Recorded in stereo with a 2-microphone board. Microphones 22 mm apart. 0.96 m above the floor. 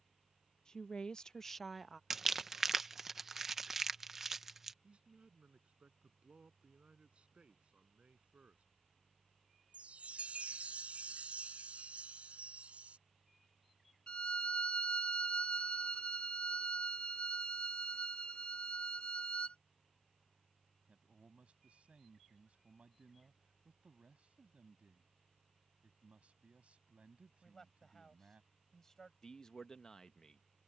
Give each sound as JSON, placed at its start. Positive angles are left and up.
{"t": 0.7, "sound": "a woman speaking", "side_deg": 45}
{"t": 2.1, "sound": "crumpling", "side_deg": -10}
{"t": 4.8, "sound": "a man speaking", "side_deg": -65}
{"t": 9.7, "sound": "a chime", "side_deg": -85}
{"t": 14.1, "sound": "a violin", "side_deg": 60}
{"t": 20.9, "sound": "a man speaking", "side_deg": -70}
{"t": 27.4, "sound": "a man speaking", "side_deg": 25}
{"t": 29.2, "sound": "a man speaking", "side_deg": 35}